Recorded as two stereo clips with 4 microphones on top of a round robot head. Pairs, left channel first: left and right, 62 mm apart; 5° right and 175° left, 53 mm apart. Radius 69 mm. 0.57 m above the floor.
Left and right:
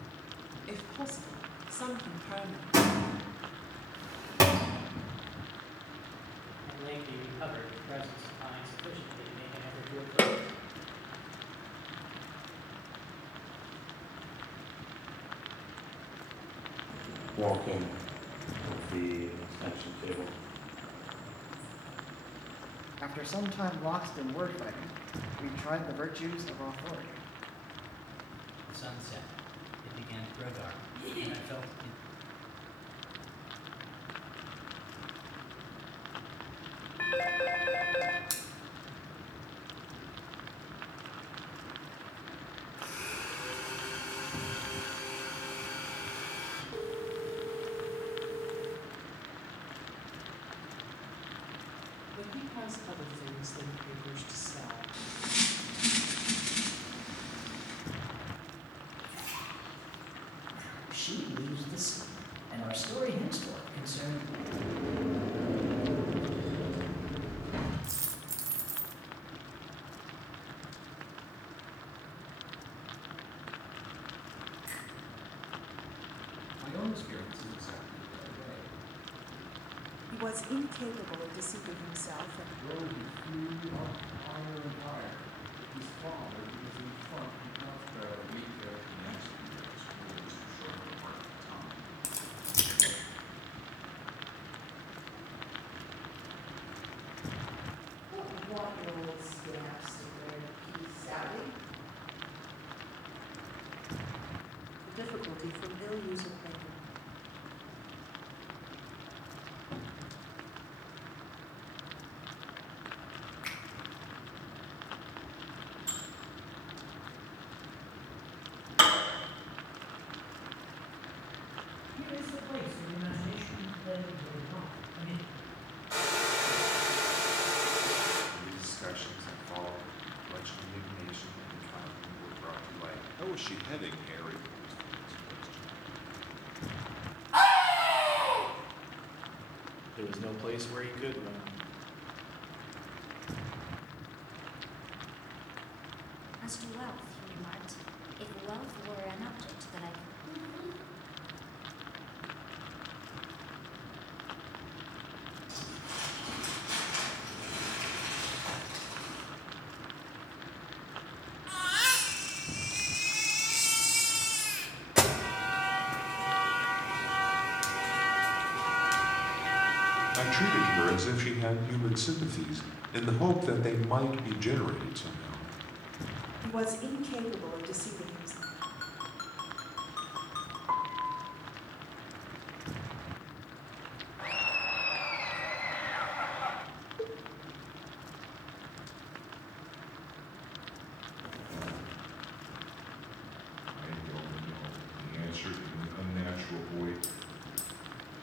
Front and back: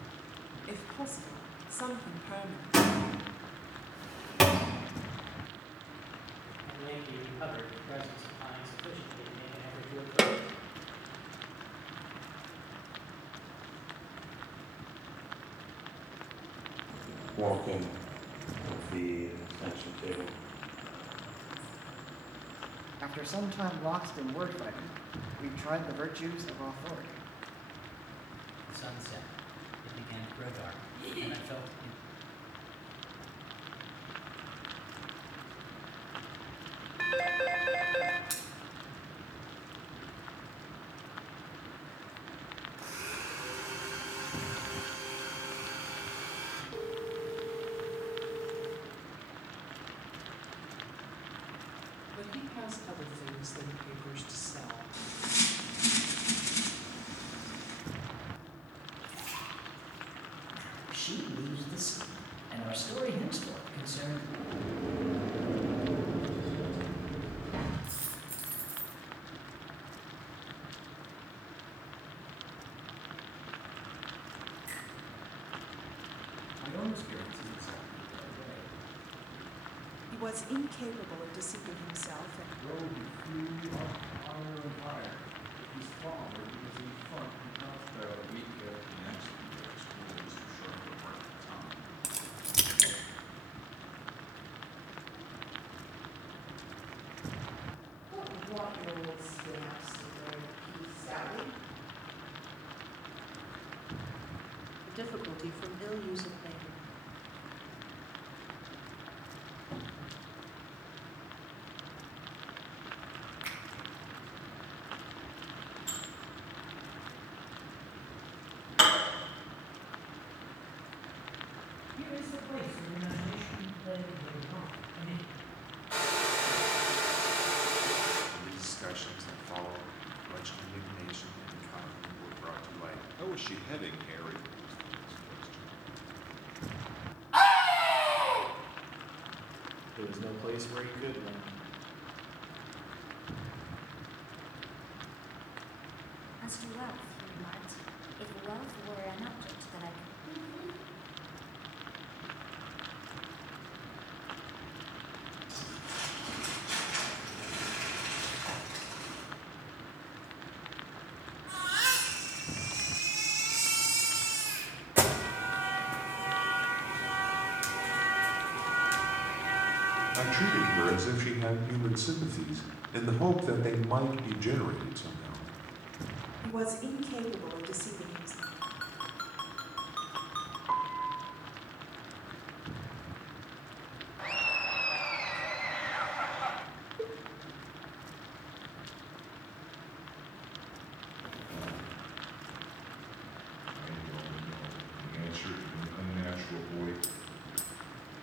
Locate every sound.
0.7 s a woman speaking: 20° left, 1.0 m
2.7 s a door slam: 95° right, 1.3 m
6.7 s a man speaking: 60° right, 1.4 m
10.2 s a snare drum: 95° left, 0.7 m
16.9 s footsteps: 165° left, 1.4 m; by 22.8 s 100° right, 7 m
23.0 s a man speaking: 140° left, 0.8 m
28.7 s a man speaking: 30° left, 1.7 m
30.9 s a giggle: 130° right, 3.5 m
37.0 s a phone ringing: 90° left, 0.6 m
38.3 s scissors: 100° right, 1.0 m
42.8 s a blender: 145° left, 1.7 m
46.7 s a phone ringing: 75° right, 0.8 m
52.1 s a woman speaking: 100° right, 1.9 m
54.9 s a bird: 10° left, 0.9 m
59.0 s a splash: 95° right, 2 m
60.5 s a man speaking: 90° right, 3.5 m
64.3 s a sliding door: 125° right, 2.5 m
67.8 s a dropped coin: 125° right, 0.5 m
74.7 s a finger snap: 130° right, 3 m
76.6 s a man speaking: 25° left, 2.0 m
80.1 s a woman speaking: 110° right, 0.8 m
82.6 s a man speaking: 85° right, 3.5 m
87.9 s a man speaking: 105° right, 3 m
92.0 s a crack: 90° left, 0.9 m
98.1 s a woman speaking: 95° right, 3.5 m
104.9 s a woman speaking: 60° left, 1.0 m
109.7 s a cupboard door: 50° left, 0.9 m
113.4 s a finger snap: 165° left, 1.5 m
115.9 s dishes clattering: 105° right, 3 m
122.0 s a man speaking: 140° right, 3 m
125.9 s a hair dryer: 75° right, 2.5 m
128.3 s a man speaking: 60° left, 1.3 m
133.2 s a man speaking: 20° right, 0.8 m
137.3 s a scream: 80° right, 1.6 m
140.0 s a man speaking: 170° left, 1.2 m
146.4 s a woman speaking: 10° left, 1.0 m
150.2 s a child speaking: 80° right, 3.5 m
155.5 s crumpling: 105° right, 3 m
161.5 s a baby crying: 175° right, 0.9 m
165.0 s an alarm: 170° right, 1.2 m
170.2 s a man speaking: 175° left, 1.3 m
176.4 s a woman speaking: 165° right, 1.8 m
178.4 s a ringtone: 55° left, 0.6 m
180.7 s a piano: 95° right, 0.6 m
184.2 s laughter: 50° left, 0.6 m
187.0 s a cowbell: 105° left, 0.9 m
191.2 s a cupboard door: 60° right, 0.7 m
193.7 s a man speaking: 135° right, 3.5 m
197.0 s a bell: 65° left, 0.6 m